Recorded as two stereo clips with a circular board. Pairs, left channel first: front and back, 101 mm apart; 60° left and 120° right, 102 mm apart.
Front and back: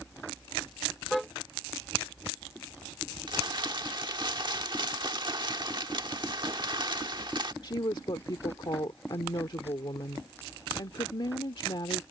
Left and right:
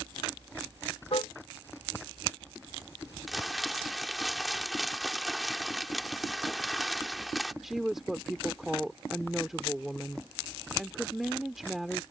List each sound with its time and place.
1.1 s a car horn: 90° left
3.3 s crumpling: 150° left
7.6 s a woman speaking: 30° right